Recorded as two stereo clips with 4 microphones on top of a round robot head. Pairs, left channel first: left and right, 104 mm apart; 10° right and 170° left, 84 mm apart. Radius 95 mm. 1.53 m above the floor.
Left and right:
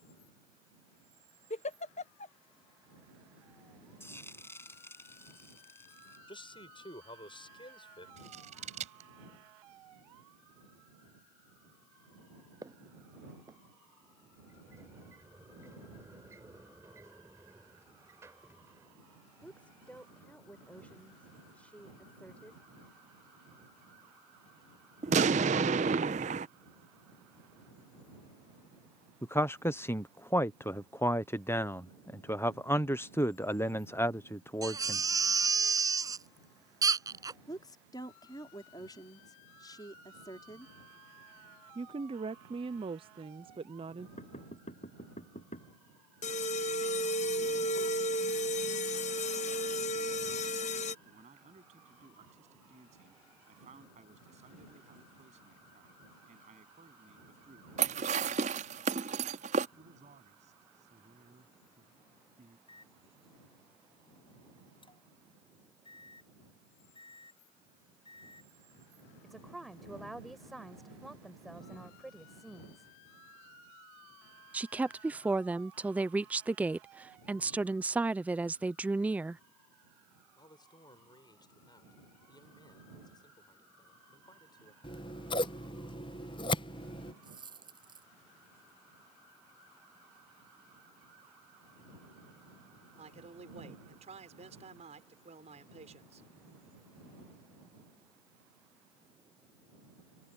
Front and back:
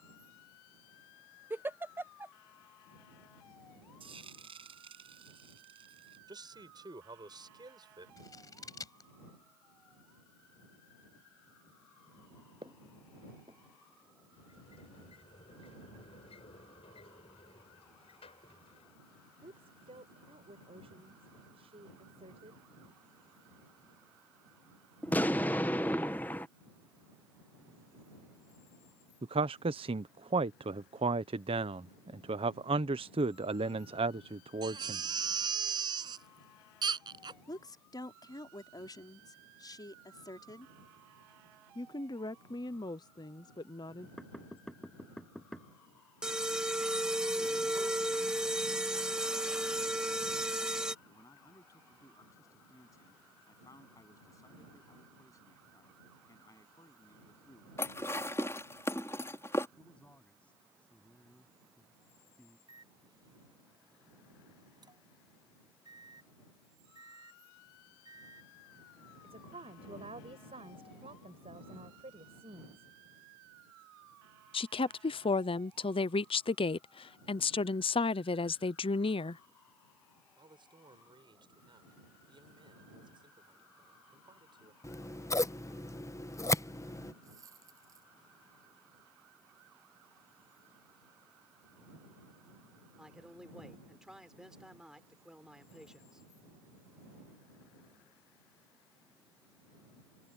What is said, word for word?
Just see, too, how those skins fit. Books don't count with oceans, she asserted. Lukashka seemed quite to have quieted down and to have understood Alena's attitude towards him. Books don't count with oceans, she asserted. You can direct me in most things, but not in... It's a crime to allow these signs to flaunt themselves in our prettiest scenes. She kept before them till they reached the gate, and stood inside of it as they drew near. While the storm raged without, the young man, who was a simple-minded fellow, confided to a... I could only wait, and try as best I might to quell my impatience.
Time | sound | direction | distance
1.5 | a giggle | 100° left | ?
4.0 | frying | 160° left | ?
6.3 | a man speaking | 130° left | ?
8.2 | scissors | 70° right | ?
12.6 | footsteps | 145° right | ?
14.3 | a sliding door | 20° right | ?
19.4 | a woman speaking | 170° left | ?
25.0 | an explosion | 85° right | ?
29.2 | a man speaking | 160° left | ?
34.6 | a baby crying | 145° right | ?
37.5 | a woman speaking | 30° left | ?
41.8 | a woman speaking | 55° right | ?
44.2 | knocking | 75° left | ?
46.2 | an alarm | 85° left | ?
51.0 | a man speaking | 70° right | ?
57.8 | dishes clattering | 80° right | ?
59.8 | a man speaking | 90° right | ?
62.7 | a microwave | 130° left | ?
69.2 | a woman speaking | straight behind | ?
74.5 | a woman speaking | 10° right | ?
80.3 | a man speaking | 140° left | ?
84.8 | scissors | 45° left | ?
87.2 | a dropped coin | 135° right | ?
93.0 | a man speaking | 105° right | ?